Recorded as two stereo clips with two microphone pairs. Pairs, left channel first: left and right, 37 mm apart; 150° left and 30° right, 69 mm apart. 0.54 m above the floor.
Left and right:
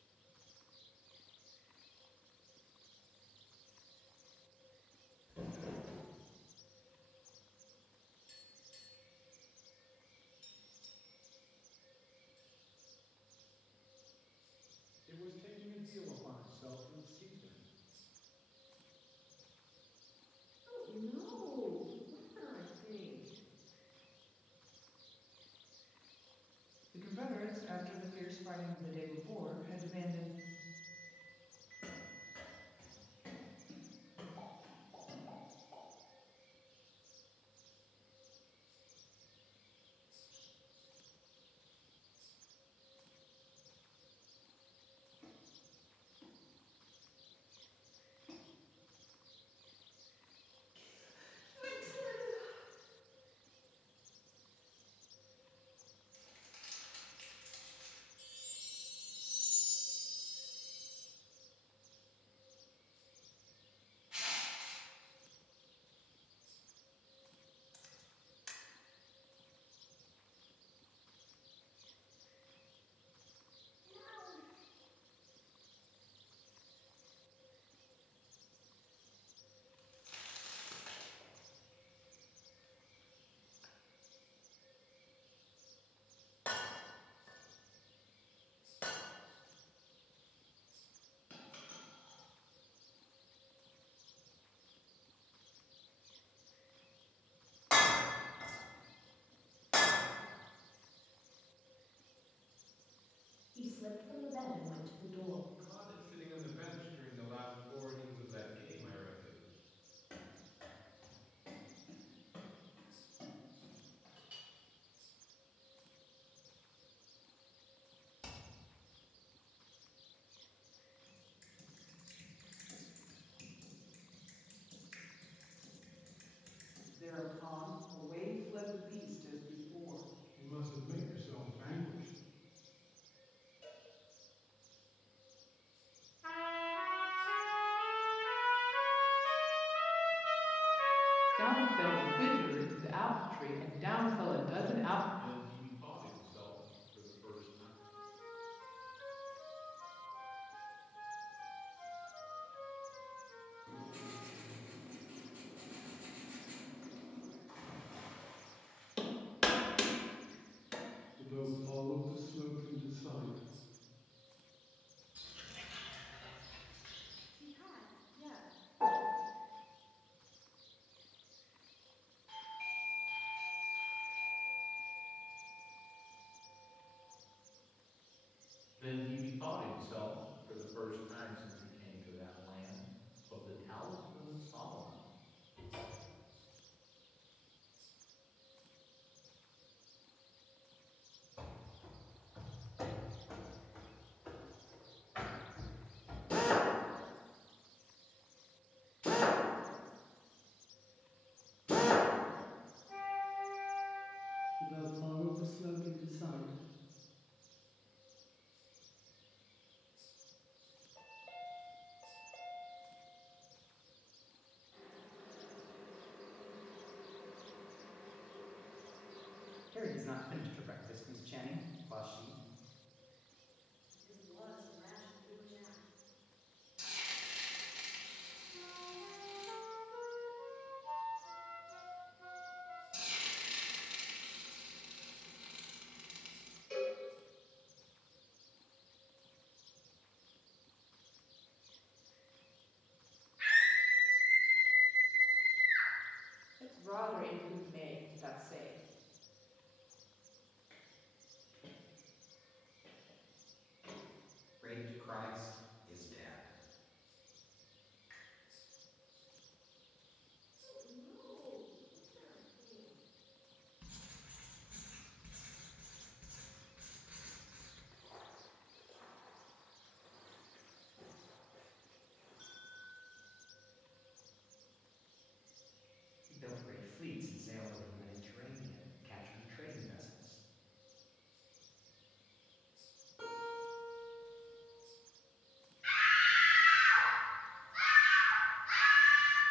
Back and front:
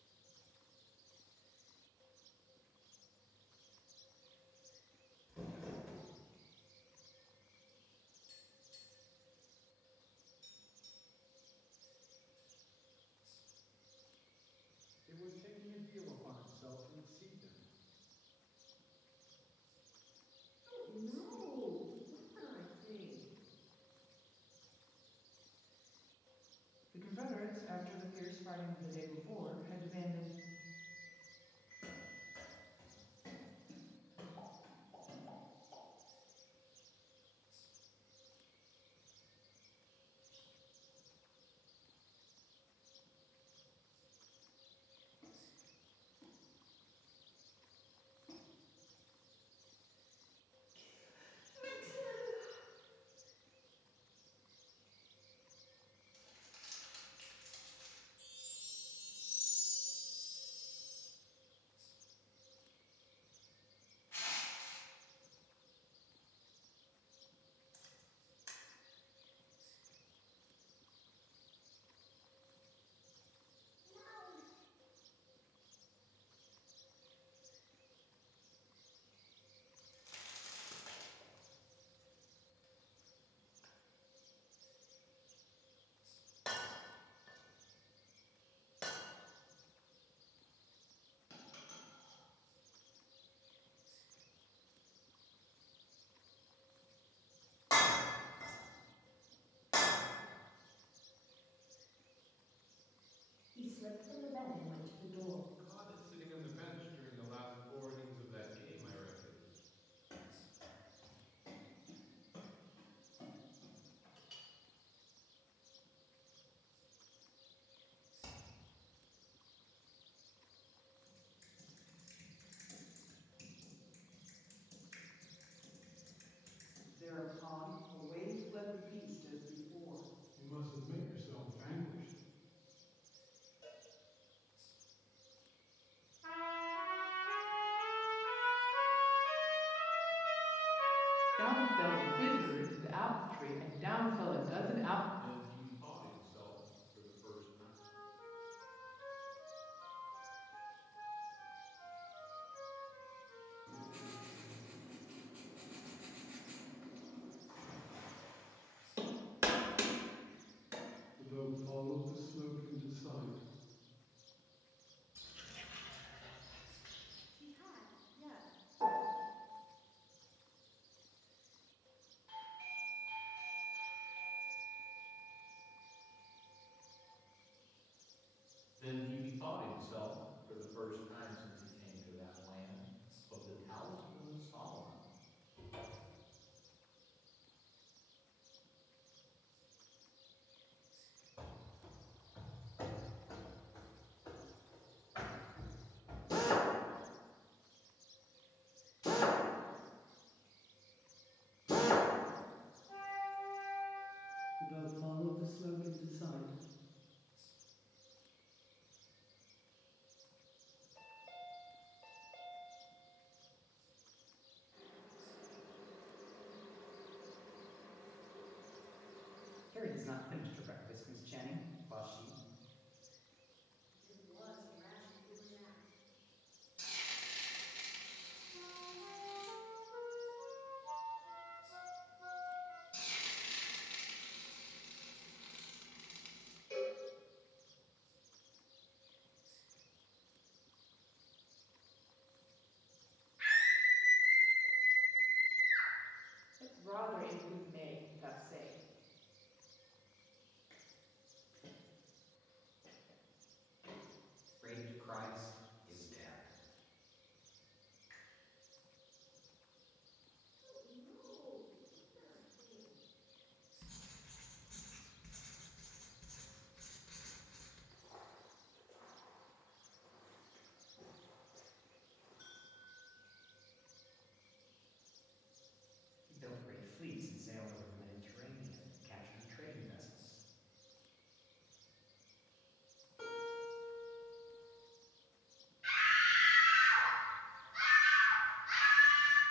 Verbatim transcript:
It was taking a deal upon himself to escape them. Oh, no! What can I think? The Confederates, after the fierce fighting of the day before, had abandoned He slipped from the bed and went to the door. Caught it sitting on the bench during the last four innings of that game, I reckon. Thereupon, away fled the beast as before. You must admit yourself vanquished. Down fell the fiddler into the apple tree, and down fell a dozen apples. And he bethought himself for the first time. The dog followed the smoke into sight. He had, yes. Then he bethought himself, for the first time since he came to that land, of the talisman of Solomon. The dog followed the smoke into sight. Harriet has not finished her breakfast, Miss Channing, quoth she. Because it was a rash and foolish act. It's rather a good maid, that say. Great Christ is dead. Oh, no! What can I think? He built great fleets and sailed over the Mediterranean, capturing trading vessels.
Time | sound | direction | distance
5.3 | crumpling | 120° right | 1.1 m
8.3 | tapping | 160° left | 1.8 m
15.1 | a man speaking | 25° right | 0.7 m
20.7 | a woman speaking | 100° right | 0.8 m
26.9 | a woman speaking | 165° right | 0.8 m
30.4 | a ringtone | 110° left | 1.1 m
31.8 | running footsteps | 115° left | 1.8 m
34.4 | a pop | 110° left | 1.4 m
40.2 | whispering | 145° right | 1.3 m
45.2 | a squeak | 165° left | 1.3 m
50.8 | a sneeze | 160° left | 0.7 m
56.1 | crumpling | 80° left | 1.1 m
58.2 | a chime | 145° left | 1.9 m
64.1 | crushing | 160° right | 0.5 m
67.7 | a camera shutter | 10° left | 0.6 m
73.8 | a child speaking | 175° right | 0.9 m
79.8 | a crack | 145° left | 0.7 m
86.5 | breaking glass | 80° left | 0.7 m
91.3 | a dropped coin | 130° left | 1.4 m
97.7 | breaking glass | 160° left | 1.4 m
103.5 | a woman speaking | 175° left | 1.8 m
105.5 | a man speaking | 120° right | 1.3 m
110.1 | running footsteps | 160° left | 1.5 m
114.2 | a clink | 120° right | 0.9 m
118.2 | hammering | 170° left | 1.1 m
121.1 | typing on a keyboard | 25° right | 1.0 m
126.9 | a woman speaking | 170° right | 1.5 m
130.4 | a man speaking | 100° left | 1.4 m
133.6 | a cowbell | 145° left | 0.8 m
136.2 | a trumpet | 140° left | 1.2 m
141.4 | a woman speaking | 25° left | 0.6 m
145.2 | a man speaking | 120° left | 1.8 m
147.8 | a flute | 170° left | 1.3 m
153.7 | writing | 85° right | 1.1 m
157.5 | a splash | 160° left | 1.8 m
159.0 | hammering | 15° left | 0.5 m
161.2 | a woman speaking | 45° left | 1.2 m
165.2 | footsteps | 70° right | 0.7 m
167.3 | a woman speaking | 55° left | 0.6 m
168.8 | a piano | 45° right | 0.8 m
172.3 | a doorbell | 5° right | 1.0 m
178.8 | a man speaking | 120° left | 1.9 m
185.6 | a cupboard door | straight behind | 1.0 m
191.4 | running footsteps | 90° right | 1.0 m
196.3 | a drill | 145° left | 0.6 m
202.9 | a flute | 170° left | 1.3 m
204.6 | a woman speaking | 165° left | 0.6 m
210.9 | a chime | 75° left | 0.6 m
214.7 | boiling | 160° left | 2.0 m
219.7 | a man speaking | 65° right | 0.7 m
223.9 | a woman speaking | 130° left | 1.7 m
226.8 | frying | 150° right | 0.6 m
228.5 | a flute | 55° right | 0.6 m
232.9 | frying | 150° right | 0.7 m
236.7 | a cowbell | 165° left | 1.9 m
243.4 | a scream | 105° right | 1.5 m
246.6 | a woman speaking | 40° right | 0.8 m
250.7 | footsteps | 145° left | 1.4 m
254.6 | a man speaking | 95° left | 0.9 m
258.1 | a finger snap | 150° left | 1.3 m
260.6 | a woman speaking | 160° left | 1.7 m
263.8 | writing | 130° right | 0.5 m
267.9 | footsteps | 130° left | 1.1 m
272.4 | a bell | 40° right | 1.3 m
276.3 | a man speaking | 65° left | 1.2 m
283.2 | a guitar | 135° right | 1.6 m
285.8 | a scream | 80° left | 1.3 m